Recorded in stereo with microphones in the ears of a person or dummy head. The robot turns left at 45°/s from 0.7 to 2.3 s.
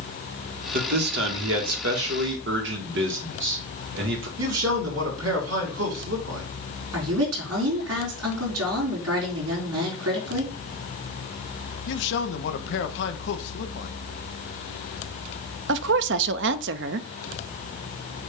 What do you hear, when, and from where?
0.7 s a man speaking: 45° right, 1.6 m; by 4.3 s 115° right, 1.6 m
4.4 s a man speaking: 85° right, 3.5 m
6.9 s a woman speaking: 85° right, 4 m
11.9 s a man speaking: 70° left (ahead or behind), 1.1 m
15.7 s a woman speaking: 65° right (ahead or behind), 0.6 m